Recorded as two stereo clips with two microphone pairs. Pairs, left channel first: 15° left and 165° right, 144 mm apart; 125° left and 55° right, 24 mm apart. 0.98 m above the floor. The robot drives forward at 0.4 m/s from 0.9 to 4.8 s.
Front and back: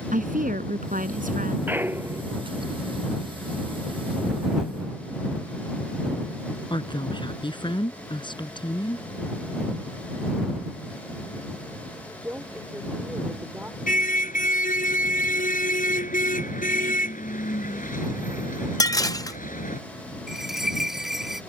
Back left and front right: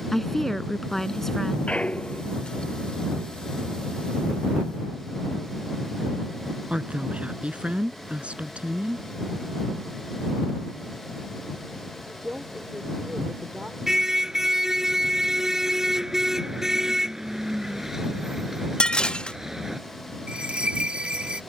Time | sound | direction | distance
0.1 | a woman speaking | 165° right | ?
1.7 | a clunk | 120° left | ?
6.7 | a woman speaking | 40° right | ?
12.1 | a woman speaking | 90° right | ?
13.9 | a car horn | 10° left | ?
18.8 | dishes clattering | 80° left | ?
20.3 | a bell | 80° right | ?